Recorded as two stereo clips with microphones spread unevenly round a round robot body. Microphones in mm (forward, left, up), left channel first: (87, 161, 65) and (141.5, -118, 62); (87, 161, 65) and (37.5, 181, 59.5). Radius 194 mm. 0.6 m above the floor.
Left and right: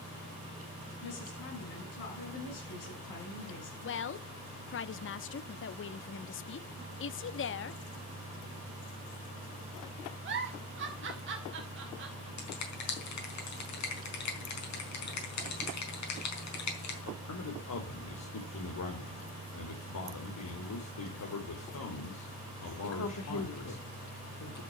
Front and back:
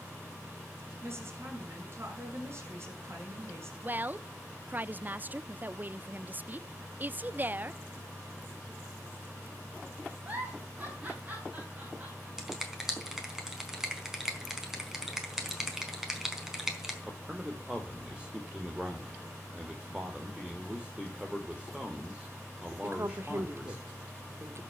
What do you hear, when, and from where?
1.0 s a woman speaking: 120° left, 8 m
3.8 s a woman speaking: 120° left, 0.7 m
10.2 s a giggle: 130° right, 2.0 m
12.4 s a finger snap: 75° left, 4.5 m
17.1 s a man speaking: 85° left, 3 m
22.8 s a woman speaking: 130° left, 1.7 m